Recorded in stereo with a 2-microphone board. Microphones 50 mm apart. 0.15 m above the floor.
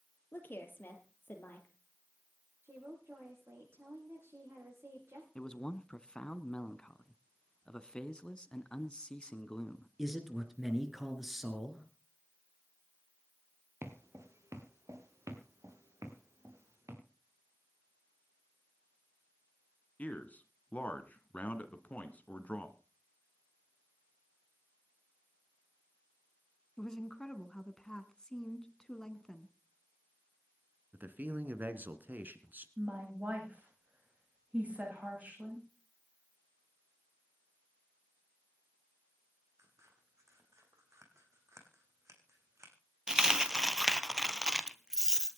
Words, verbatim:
"Look here, Smith," said Mike. She wrote joyously, telling that she had received just... It was one profound melancholy, of a phaseless and unceasing gloom. Is it what many call the soul? Ears, large, round at the points or drop. It was incredible how the path seemed to lengthen. With a feeling of exultation. "My wife," he said harshly.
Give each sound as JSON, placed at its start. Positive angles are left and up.
{"t": 0.3, "sound": "a woman speaking", "side_deg": 45, "distance_m": 3.5}
{"t": 2.6, "sound": "a woman speaking", "side_deg": -55, "distance_m": 9.0}
{"t": 5.3, "sound": "a man speaking", "side_deg": 20, "distance_m": 1.1}
{"t": 10.0, "sound": "a man speaking", "side_deg": -5, "distance_m": 2.5}
{"t": 13.8, "sound": "footsteps", "side_deg": -60, "distance_m": 3.0}
{"t": 20.0, "sound": "a man speaking", "side_deg": 30, "distance_m": 1.6}
{"t": 26.8, "sound": "a woman speaking", "side_deg": 15, "distance_m": 1.4}
{"t": 30.9, "sound": "a man speaking", "side_deg": -40, "distance_m": 1.5}
{"t": 32.8, "sound": "a woman speaking", "side_deg": -30, "distance_m": 9.0}
{"t": 39.6, "sound": "scissors", "side_deg": -75, "distance_m": 4.0}
{"t": 43.1, "sound": "a dropped coin", "side_deg": -15, "distance_m": 1.0}